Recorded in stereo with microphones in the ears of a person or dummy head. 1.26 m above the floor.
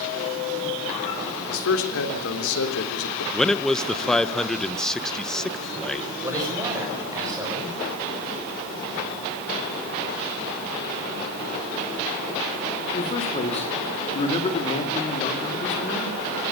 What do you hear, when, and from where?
1.5 s a man speaking: 70° left (ahead or behind), 3 m
3.3 s a man speaking: 5° left (ahead or behind), 1.2 m
6.2 s a man speaking: 20° right (ahead or behind), 6.5 m
12.9 s a man speaking: 30° left (ahead or behind), 3 m